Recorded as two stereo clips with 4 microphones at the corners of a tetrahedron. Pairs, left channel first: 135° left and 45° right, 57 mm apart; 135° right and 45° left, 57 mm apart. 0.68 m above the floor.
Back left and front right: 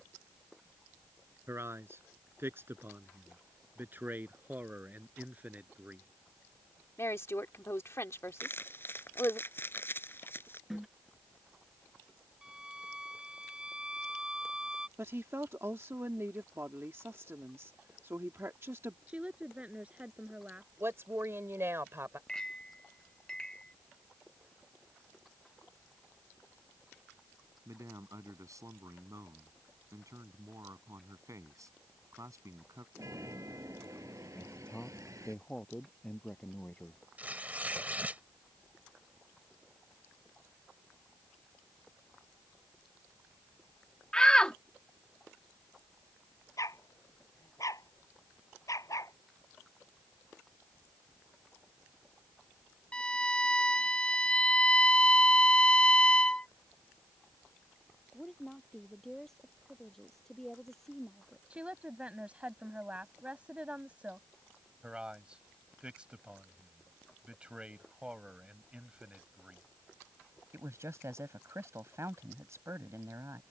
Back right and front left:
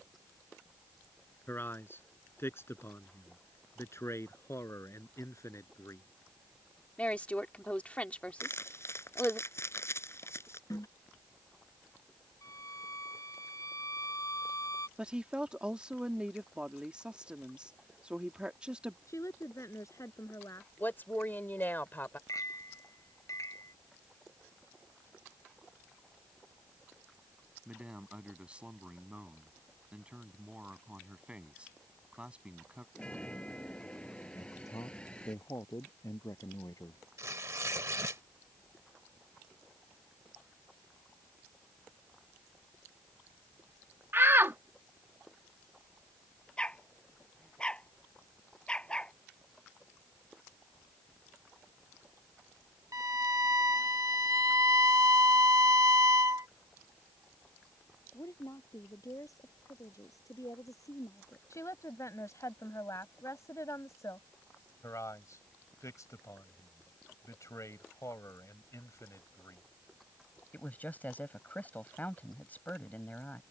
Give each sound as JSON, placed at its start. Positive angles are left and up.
{"t": 1.5, "sound": "a man speaking", "azimuth_deg": -85}
{"t": 7.0, "sound": "a woman speaking", "azimuth_deg": 160}
{"t": 8.4, "sound": "crumpling", "azimuth_deg": -175}
{"t": 10.7, "sound": "a toilet flushing", "azimuth_deg": -130}
{"t": 12.4, "sound": "a violin", "azimuth_deg": -120}
{"t": 15.0, "sound": "a woman speaking", "azimuth_deg": -25}
{"t": 19.1, "sound": "a woman speaking", "azimuth_deg": -110}
{"t": 20.8, "sound": "a woman speaking", "azimuth_deg": -85}
{"t": 22.3, "sound": "a clink", "azimuth_deg": -145}
{"t": 27.6, "sound": "a man speaking", "azimuth_deg": -25}
{"t": 33.0, "sound": "a chime", "azimuth_deg": -65}
{"t": 34.4, "sound": "a man speaking", "azimuth_deg": -150}
{"t": 37.2, "sound": "tearing paper", "azimuth_deg": 15}
{"t": 44.1, "sound": "a shout", "azimuth_deg": 65}
{"t": 46.6, "sound": "a dog barking", "azimuth_deg": 150}
{"t": 52.9, "sound": "a violin", "azimuth_deg": 65}
{"t": 58.1, "sound": "a woman speaking", "azimuth_deg": -140}
{"t": 61.5, "sound": "a woman speaking", "azimuth_deg": -110}
{"t": 64.8, "sound": "a man speaking", "azimuth_deg": -115}
{"t": 70.5, "sound": "a man speaking", "azimuth_deg": -75}